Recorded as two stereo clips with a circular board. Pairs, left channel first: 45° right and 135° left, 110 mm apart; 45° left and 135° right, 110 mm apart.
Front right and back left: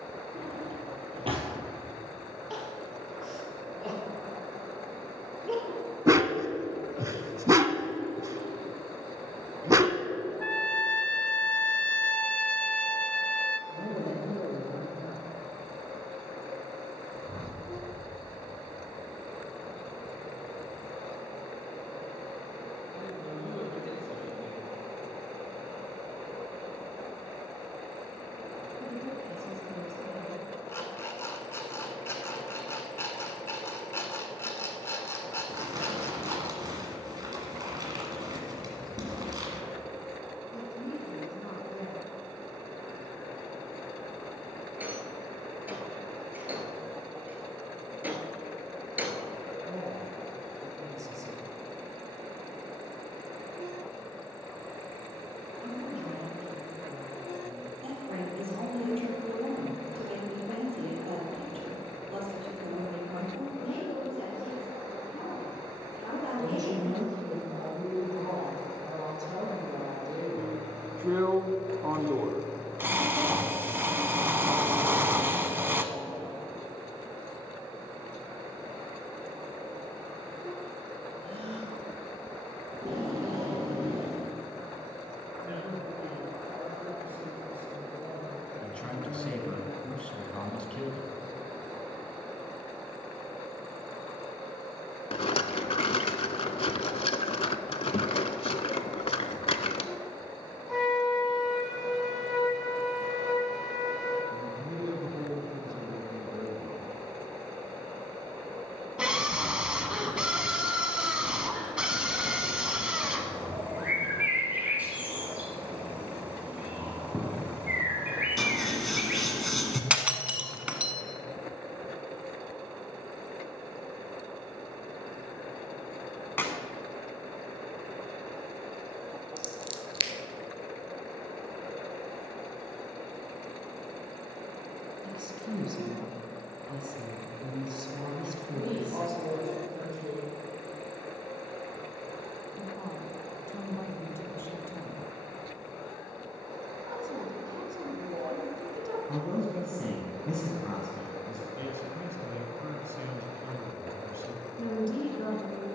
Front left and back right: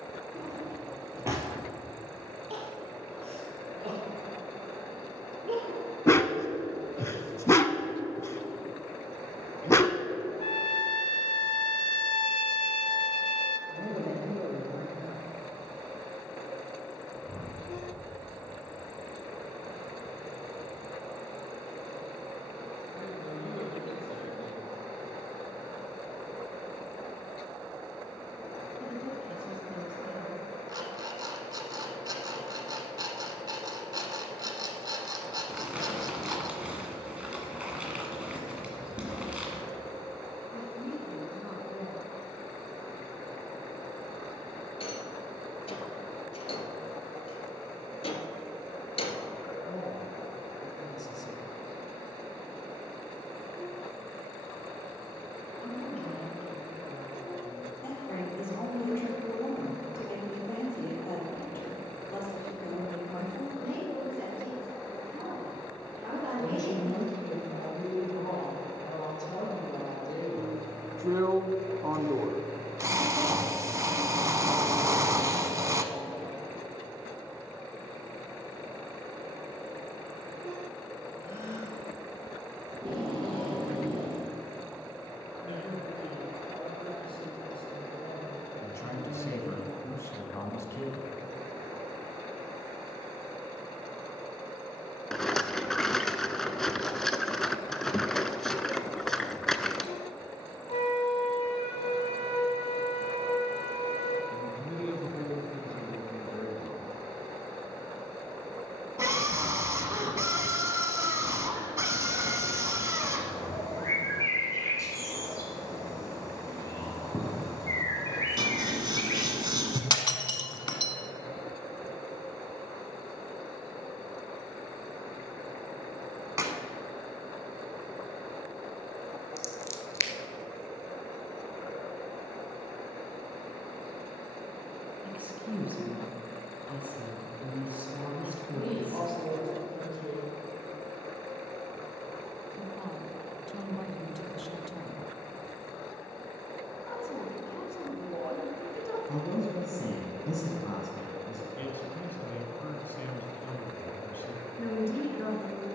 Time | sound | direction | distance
0.3 | a drawer | 165° left | 2 m
2.5 | crying | 140° right | 3 m
6.1 | a dog barking | 95° left | 0.5 m
10.4 | a trumpet | 30° left | 0.6 m
13.7 | a man speaking | 80° right | 2.5 m
17.1 | an explosion | 110° left | 2.5 m
22.9 | a man speaking | 20° left | 3.5 m
28.8 | a woman speaking | 155° left | 1.3 m
30.7 | an alarm clock | 105° right | 1.2 m
35.5 | crumpling | 150° left | 2.0 m
40.5 | a woman speaking | 75° right | 1.6 m
44.8 | a rattle | 65° left | 1.2 m
49.6 | a man speaking | 85° left | 1.7 m
55.6 | a woman speaking | 150° right | 4.5 m
57.8 | a woman speaking | 110° left | 4 m
63.6 | a woman speaking | 60° right | 4 m
66.4 | a woman speaking | 90° left | 3 m
70.4 | a drill | 170° right | 0.6 m
81.2 | a gasp | 160° left | 2 m
82.7 | tape being pulled | 170° right | 4 m
85.4 | a man speaking | 65° left | 3.5 m
88.6 | a man speaking | 25° left | 1.4 m
95.1 | a rattle | 40° right | 0.5 m
100.7 | a flute | 50° left | 1.9 m
104.3 | a man speaking | 115° left | 1.3 m
109.0 | a scream | 155° right | 1.1 m
113.2 | a bird | 70° left | 1.8 m
118.4 | scissors | 135° right | 1.3 m
119.9 | breaking glass | 60° left | 0.7 m
126.4 | a clap | 100° right | 1.1 m
129.4 | scissors | 105° left | 0.7 m
135.0 | a woman speaking | 155° left | 1.7 m
138.5 | a woman speaking | 170° right | 4 m
142.6 | a woman speaking | 45° right | 1.1 m
146.8 | a woman speaking | 100° left | 1.7 m
149.1 | a man speaking | 35° left | 1.4 m
151.6 | a man speaking | 95° left | 1.4 m
154.6 | a woman speaking | 20° right | 2 m